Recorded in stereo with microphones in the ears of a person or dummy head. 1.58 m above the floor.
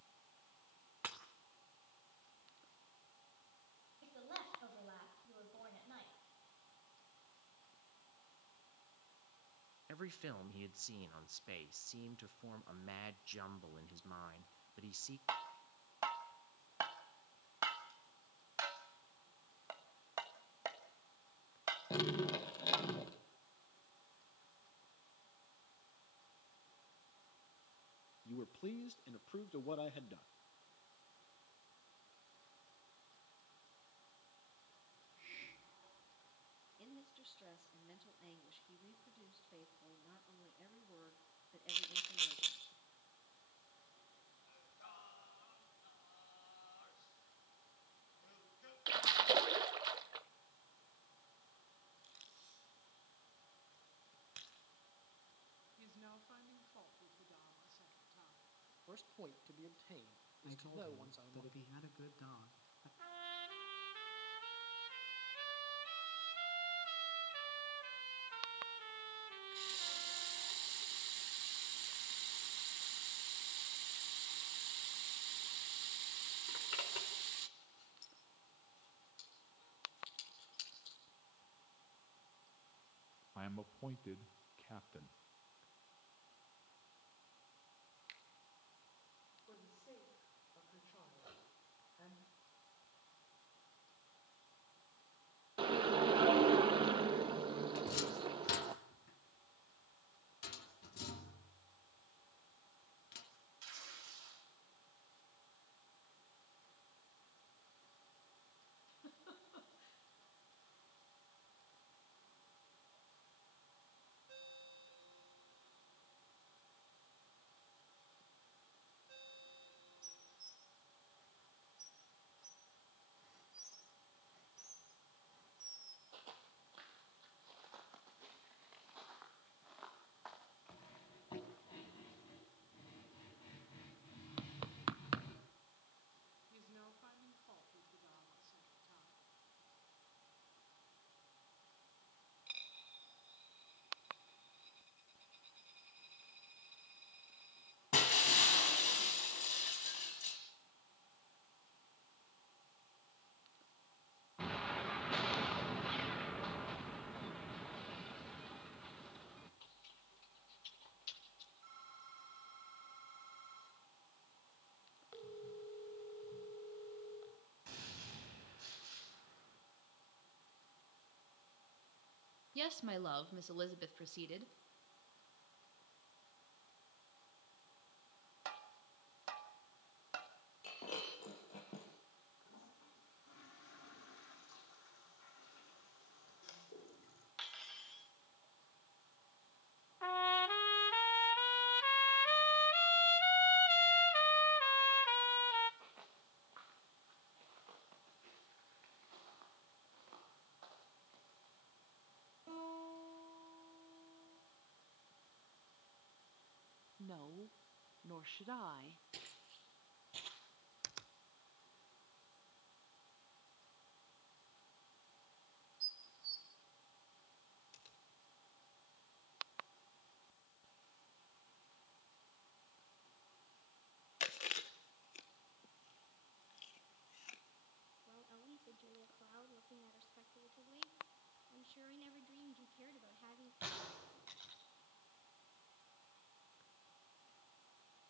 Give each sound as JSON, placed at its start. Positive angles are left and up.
{"t": 1.0, "sound": "breaking glass", "side_deg": -10, "distance_m": 2.5}
{"t": 4.0, "sound": "a woman speaking", "side_deg": -65, "distance_m": 7.5}
{"t": 9.9, "sound": "a man speaking", "side_deg": -75, "distance_m": 0.8}
{"t": 15.3, "sound": "tapping", "side_deg": -20, "distance_m": 1.4}
{"t": 21.9, "sound": "dripping", "side_deg": 25, "distance_m": 2.0}
{"t": 28.2, "sound": "a man speaking", "side_deg": 35, "distance_m": 0.6}
{"t": 35.0, "sound": "a hiss", "side_deg": -35, "distance_m": 1.8}
{"t": 36.8, "sound": "a woman speaking", "side_deg": 0, "distance_m": 2.0}
{"t": 41.7, "sound": "a camera shutter", "side_deg": -35, "distance_m": 1.5}
{"t": 44.5, "sound": "singing", "side_deg": 75, "distance_m": 6.5}
{"t": 48.9, "sound": "a splash", "side_deg": -20, "distance_m": 1.0}
{"t": 52.0, "sound": "tape being pulled", "side_deg": -40, "distance_m": 3.5}
{"t": 55.8, "sound": "a woman speaking", "side_deg": -75, "distance_m": 3.0}
{"t": 58.9, "sound": "a man speaking", "side_deg": -15, "distance_m": 1.5}
{"t": 60.4, "sound": "a man speaking", "side_deg": 80, "distance_m": 1.8}
{"t": 63.0, "sound": "a trumpet", "side_deg": -50, "distance_m": 4.5}
{"t": 69.5, "sound": "a running tap", "side_deg": -50, "distance_m": 0.9}
{"t": 76.5, "sound": "a zipper", "side_deg": 80, "distance_m": 5.0}
{"t": 83.3, "sound": "a man speaking", "side_deg": 5, "distance_m": 0.9}
{"t": 88.1, "sound": "a finger snap", "side_deg": -55, "distance_m": 1.5}
{"t": 89.5, "sound": "a woman speaking", "side_deg": 15, "distance_m": 7.0}
{"t": 91.2, "sound": "a microwave", "side_deg": -30, "distance_m": 5.5}
{"t": 95.6, "sound": "a whoosh", "side_deg": -25, "distance_m": 0.6}
{"t": 97.8, "sound": "a cupboard door", "side_deg": 60, "distance_m": 2.5}
{"t": 103.6, "sound": "tearing paper", "side_deg": -75, "distance_m": 5.0}
{"t": 108.9, "sound": "a giggle", "side_deg": 70, "distance_m": 3.5}
{"t": 114.3, "sound": "a ringtone", "side_deg": -65, "distance_m": 7.0}
{"t": 120.0, "sound": "dishes clattering", "side_deg": -10, "distance_m": 0.9}
{"t": 126.1, "sound": "footsteps", "side_deg": -40, "distance_m": 2.0}
{"t": 130.7, "sound": "cutlery clinking", "side_deg": 25, "distance_m": 6.5}
{"t": 134.4, "sound": "knocking", "side_deg": -25, "distance_m": 0.8}
{"t": 136.5, "sound": "a woman speaking", "side_deg": -85, "distance_m": 4.0}
{"t": 142.5, "sound": "a dropped coin", "side_deg": -10, "distance_m": 1.3}
{"t": 147.9, "sound": "breaking glass", "side_deg": 40, "distance_m": 2.0}
{"t": 154.4, "sound": "an explosion", "side_deg": 0, "distance_m": 1.9}
{"t": 159.6, "sound": "chewing", "side_deg": 60, "distance_m": 4.5}
{"t": 161.6, "sound": "a phone ringing", "side_deg": -50, "distance_m": 6.0}
{"t": 165.1, "sound": "a phone ringing", "side_deg": 10, "distance_m": 4.5}
{"t": 167.7, "sound": "a gunshot", "side_deg": -50, "distance_m": 7.0}
{"t": 172.6, "sound": "a woman speaking", "side_deg": -65, "distance_m": 1.2}
{"t": 178.4, "sound": "tapping", "side_deg": -70, "distance_m": 2.0}
{"t": 180.6, "sound": "breaking glass", "side_deg": 35, "distance_m": 5.5}
{"t": 182.4, "sound": "a toilet flushing", "side_deg": 65, "distance_m": 2.0}
{"t": 187.4, "sound": "cutlery clinking", "side_deg": 0, "distance_m": 4.5}
{"t": 190.0, "sound": "a trumpet", "side_deg": 15, "distance_m": 0.9}
{"t": 195.8, "sound": "footsteps", "side_deg": -10, "distance_m": 4.5}
{"t": 202.5, "sound": "a guitar", "side_deg": -35, "distance_m": 9.0}
{"t": 207.0, "sound": "a woman speaking", "side_deg": -30, "distance_m": 0.6}
{"t": 209.1, "sound": "footsteps", "side_deg": -45, "distance_m": 2.0}
{"t": 210.8, "sound": "a finger snap", "side_deg": -65, "distance_m": 0.6}
{"t": 215.8, "sound": "dishes clattering", "side_deg": -65, "distance_m": 1.9}
{"t": 217.7, "sound": "a finger snap", "side_deg": 65, "distance_m": 5.0}
{"t": 224.2, "sound": "chewing", "side_deg": 40, "distance_m": 0.8}
{"t": 228.1, "sound": "a woman speaking", "side_deg": -30, "distance_m": 3.0}
{"t": 233.6, "sound": "a gunshot", "side_deg": -15, "distance_m": 9.5}